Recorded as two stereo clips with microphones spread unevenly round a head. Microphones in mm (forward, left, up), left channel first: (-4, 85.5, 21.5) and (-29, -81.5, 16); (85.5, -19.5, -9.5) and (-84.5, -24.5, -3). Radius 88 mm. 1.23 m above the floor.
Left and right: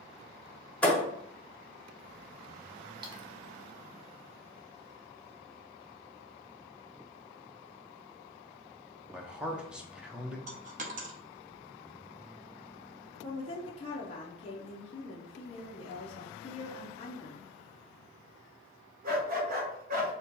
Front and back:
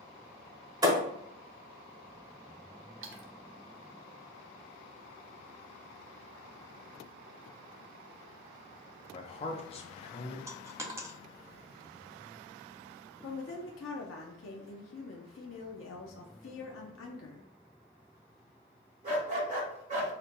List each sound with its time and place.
0.8 s a thud: 150° left, 1.0 m
3.0 s a splash: 165° right, 0.7 m
9.1 s a man speaking: 20° right, 0.7 m
10.5 s a dropped coin: 115° right, 0.7 m
13.2 s a woman speaking: 20° left, 0.6 m
19.0 s a dog barking: 135° right, 2.0 m